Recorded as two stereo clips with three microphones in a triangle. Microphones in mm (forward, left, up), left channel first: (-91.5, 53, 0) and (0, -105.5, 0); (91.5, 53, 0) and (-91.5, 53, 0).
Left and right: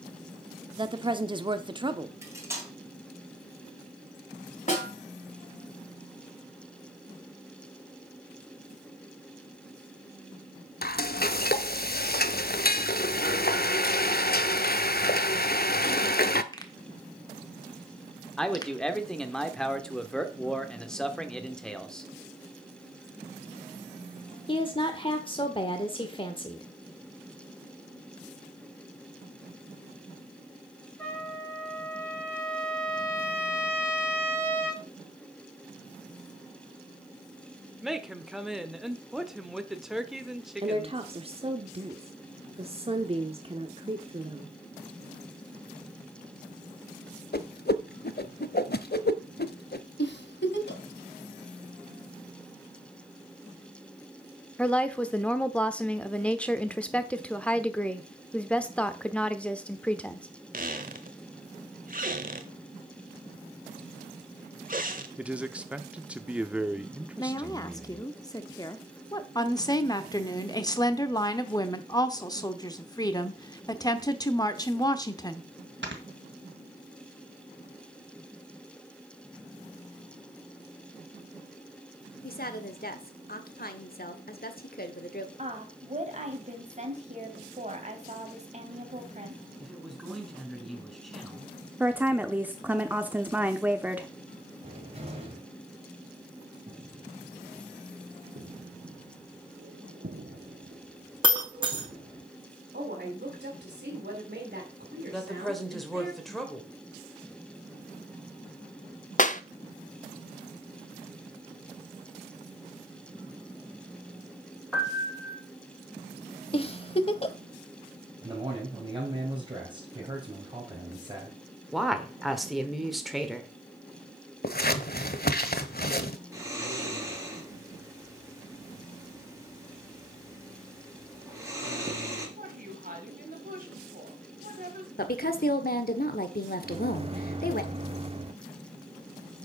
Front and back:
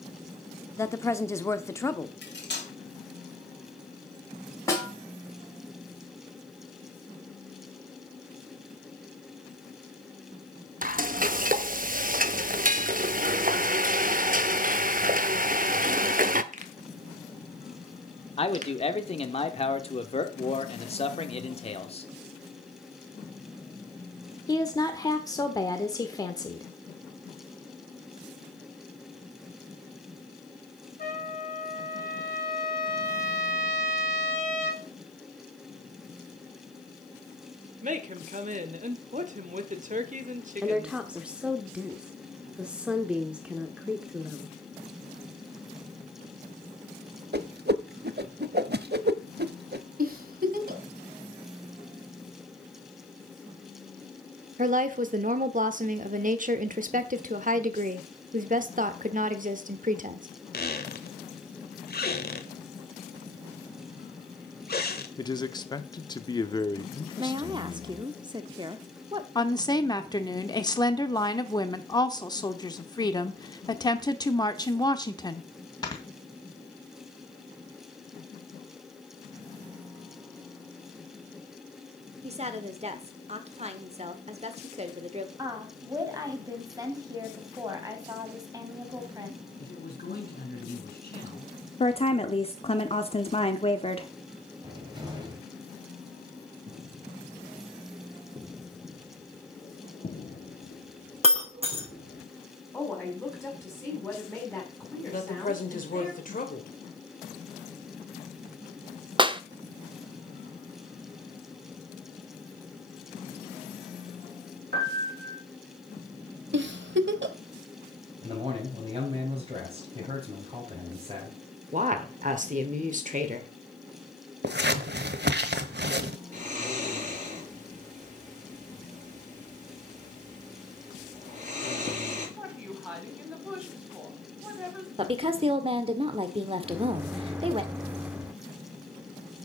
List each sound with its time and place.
0.8 s a woman speaking: 50° right, 0.7 m
2.2 s cutlery clinking: 15° left, 2.5 m
4.7 s a snare drum: 70° left, 3.5 m
10.8 s frying: 145° left, 0.6 m
16.5 s a pop: straight behind, 1.2 m
18.4 s a man speaking: 35° left, 1.2 m
24.5 s a woman speaking: 65° left, 1.1 m
31.0 s a trumpet: 40° left, 4.5 m
37.8 s a woman speaking: 145° right, 1.2 m
40.6 s a woman speaking: 100° right, 0.9 m
47.3 s a whoosh: 150° left, 0.6 m
50.0 s a giggle: 140° left, 1.7 m
54.6 s a woman speaking: 160° right, 1.0 m
60.5 s a squeak: 25° right, 1.1 m
65.2 s a man speaking: 10° left, 0.7 m
67.2 s a woman speaking: 160° left, 0.7 m
69.3 s a woman speaking: 60° left, 0.9 m
75.8 s snoring: 70° right, 2 m
82.2 s a woman speaking: 130° left, 1.2 m
85.4 s a woman speaking: 110° right, 2.5 m
89.6 s a man speaking: 30° left, 5.5 m
91.8 s a woman speaking: 10° left, 0.7 m
94.6 s a cupboard door: 115° right, 3 m
96.7 s footsteps: 125° right, 3.5 m; by 102.2 s 5° left, 3 m
101.2 s breaking glass: 125° right, 3.5 m
102.7 s a woman speaking: 90° right, 3.5 m
105.1 s a woman speaking: 30° left, 2.5 m
109.2 s a clap: 125° left, 0.6 m
114.7 s a piano: 150° right, 3 m
116.5 s a giggle: straight behind, 0.8 m
118.2 s a man speaking: 125° right, 3.5 m
121.7 s a woman speaking: 150° right, 1.7 m
124.4 s scissors: 155° left, 1.0 m
126.3 s snoring: 135° right, 4 m
132.4 s a woman speaking: 95° right, 3 m
135.0 s a woman speaking: 125° left, 1.3 m
136.6 s a microwave: 105° right, 0.9 m